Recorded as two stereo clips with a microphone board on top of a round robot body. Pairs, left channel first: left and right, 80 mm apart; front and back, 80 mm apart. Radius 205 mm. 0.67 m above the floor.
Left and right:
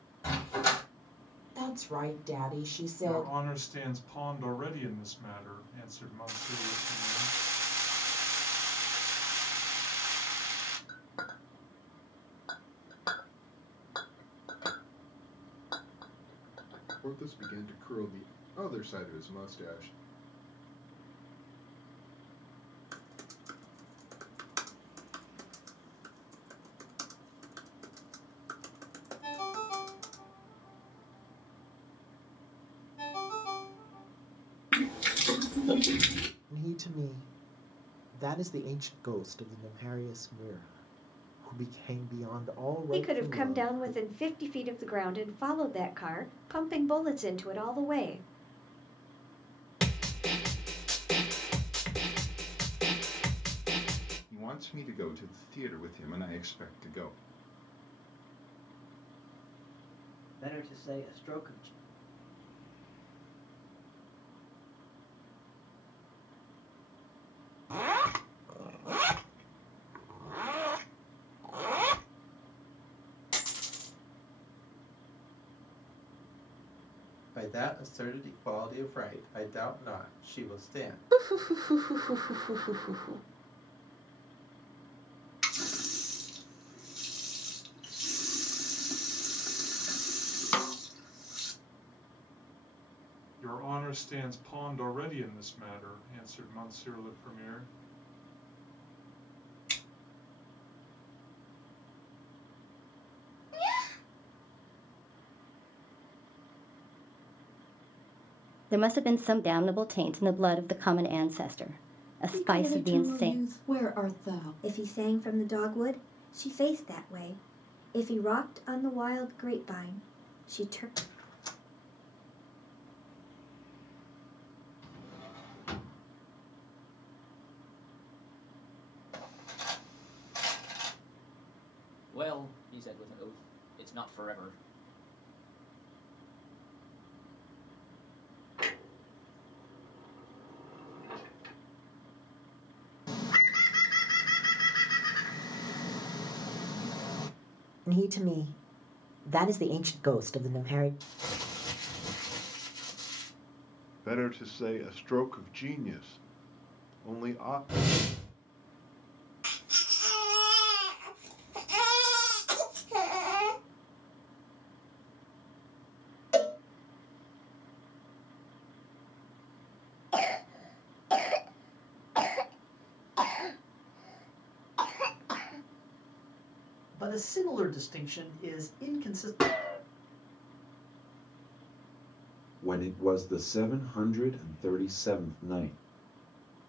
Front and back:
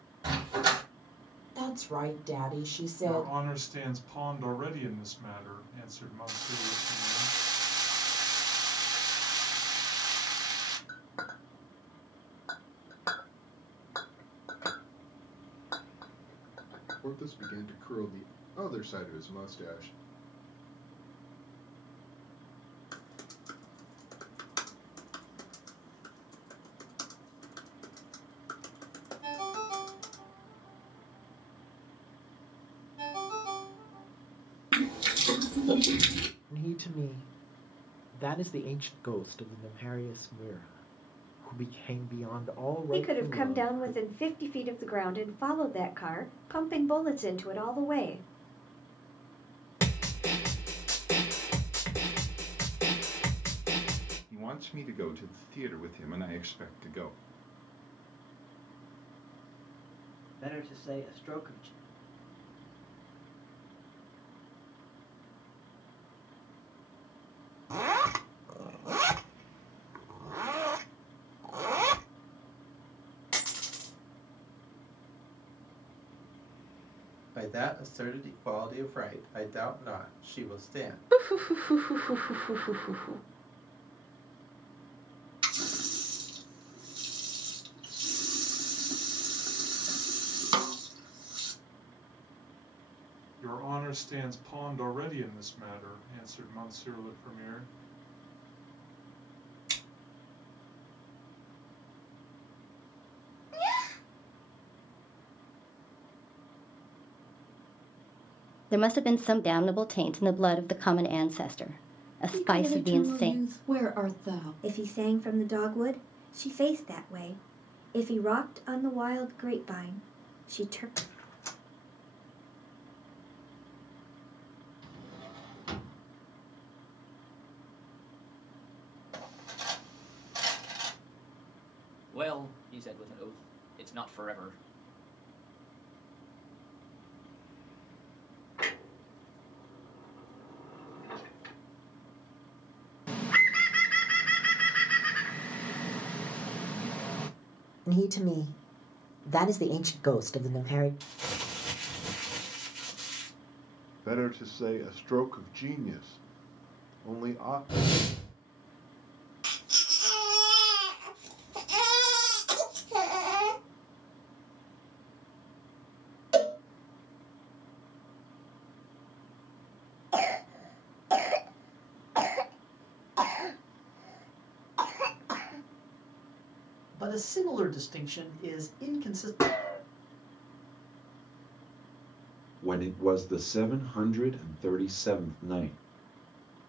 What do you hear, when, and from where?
0.2 s a dog barking: 145° left, 1.2 m
1.6 s a woman speaking: 135° right, 1.2 m
3.0 s a man speaking: 140° left, 1.4 m
6.3 s keys jangling: 145° right, 0.8 m
10.9 s a clink: 55° left, 0.6 m
17.0 s a man speaking: 40° left, 0.8 m
22.9 s typing on a keyboard: 40° right, 0.6 m
29.2 s a ringtone: 150° left, 1.5 m
34.7 s crushing: 160° left, 0.8 m
36.5 s a man speaking: 65° right, 0.6 m
42.9 s a woman speaking: 15° right, 1.0 m
49.8 s a snare drum: 5° left, 1.2 m
54.3 s a man speaking: 125° left, 0.7 m
60.4 s a man speaking: 100° left, 1.3 m
67.7 s a zipper: 145° right, 0.5 m
73.3 s a dropped coin: 75° left, 1.1 m
77.3 s a man speaking: 135° left, 1.6 m
81.1 s laughter: 110° right, 0.7 m
85.4 s a running tap: straight behind, 1.0 m
90.5 s a snare drum: 160° left, 0.5 m
93.4 s a man speaking: 160° left, 1.3 m
99.7 s scissors: 160° left, 1.7 m
103.5 s a gasp: 60° left, 1.1 m
108.7 s a woman speaking: 55° right, 0.6 m
112.3 s a woman speaking: 130° left, 1.2 m
114.6 s a woman speaking: 130° left, 1.0 m
121.0 s a squeak: 55° left, 0.7 m
124.8 s a drawer: 155° left, 1.6 m
129.1 s cutlery clinking: 140° left, 1.2 m
132.1 s a man speaking: 100° left, 0.9 m
138.6 s a clunk: 55° right, 0.7 m
143.1 s a bird: 70° left, 0.6 m
147.9 s a man speaking: 35° right, 0.7 m
151.0 s crumpling: 95° left, 1.3 m
154.1 s a man speaking: 175° left, 0.7 m
157.7 s a whoosh: 10° right, 0.8 m
159.4 s a baby crying: 155° right, 0.9 m
166.3 s a cowbell: 155° left, 1.6 m
170.1 s a cough: 155° left, 0.8 m
176.9 s a man speaking: 145° left, 1.6 m
179.4 s a gunshot: 10° left, 1.0 m
182.6 s a man speaking: 85° left, 1.2 m